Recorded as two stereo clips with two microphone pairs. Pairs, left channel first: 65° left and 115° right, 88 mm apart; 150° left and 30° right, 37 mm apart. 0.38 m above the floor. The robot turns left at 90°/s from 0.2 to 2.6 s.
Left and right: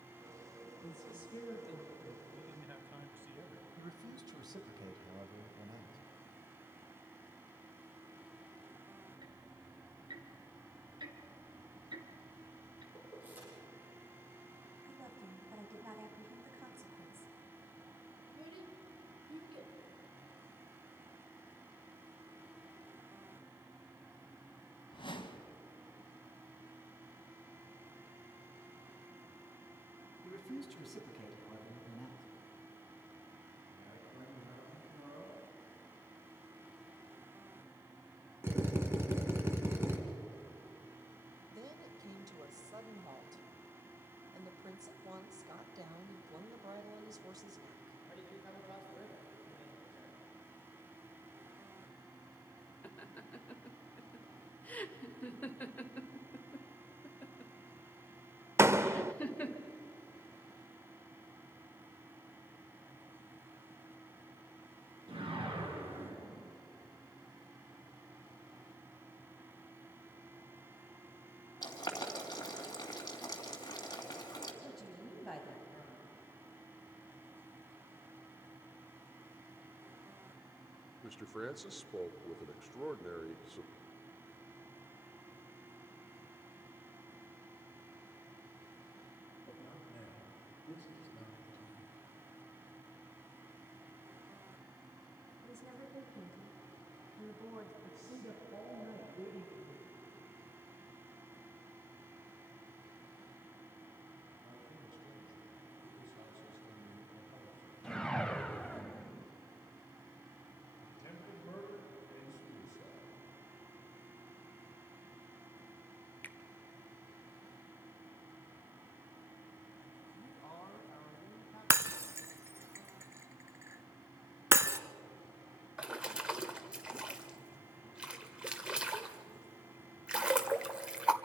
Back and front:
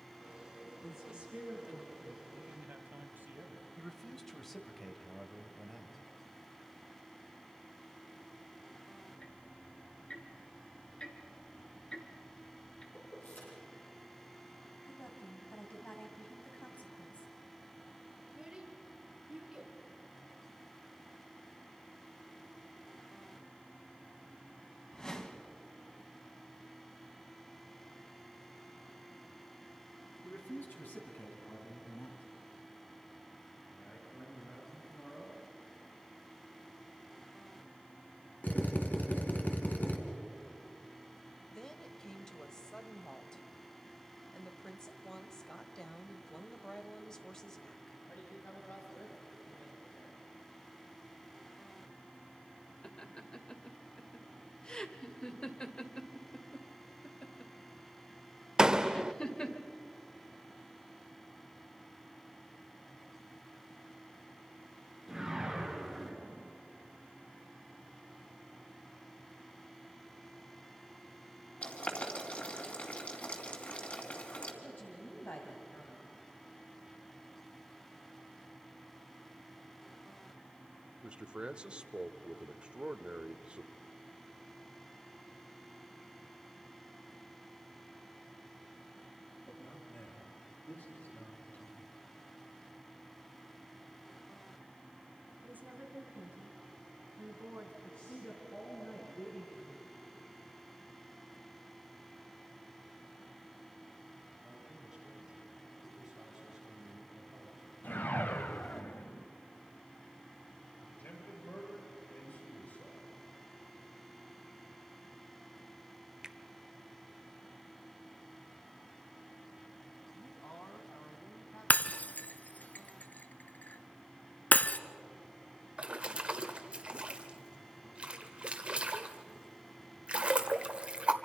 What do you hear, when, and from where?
0.8 s a woman speaking: 65° left, 8 m; by 2.2 s 60° right, 8 m
2.3 s a man speaking: 20° right, 2 m; by 3.7 s 50° right, 2 m
3.8 s a man speaking: 130° right, 2 m
9.2 s ticking: 150° right, 2.0 m
12.9 s keys jangling: 175° left, 8.5 m
14.8 s a woman speaking: 170° right, 3 m
18.2 s a child speaking: 105° right, 4.5 m
24.9 s a whoosh: 80° left, 1.5 m
30.2 s a man speaking: 155° left, 4 m
33.7 s a man speaking: 155° right, 7 m
38.4 s a drill: 175° right, 2.5 m
41.5 s a woman speaking: 145° right, 1.6 m
48.1 s a man speaking: 165° left, 3 m
52.8 s laughter: 115° left, 1.5 m
58.6 s a door slam: 90° right, 0.5 m
65.1 s a whoosh: 115° right, 3 m
71.6 s boiling: 105° left, 2.5 m
74.6 s a woman speaking: 155° left, 2.5 m
81.0 s a man speaking: 20° right, 0.8 m
89.5 s a man speaking: 130° left, 7 m
95.4 s a woman speaking: 60° right, 3.5 m
97.8 s a woman speaking: 165° right, 4.5 m
104.4 s a man speaking: 105° right, 8.5 m
107.8 s a whoosh: 145° left, 1.1 m
110.8 s a man speaking: 120° left, 7 m
116.2 s a finger snap: 25° left, 0.7 m
120.2 s a man speaking: 120° left, 2.5 m
121.7 s breaking glass: 175° right, 0.7 m
125.8 s a splash: 45° right, 1.4 m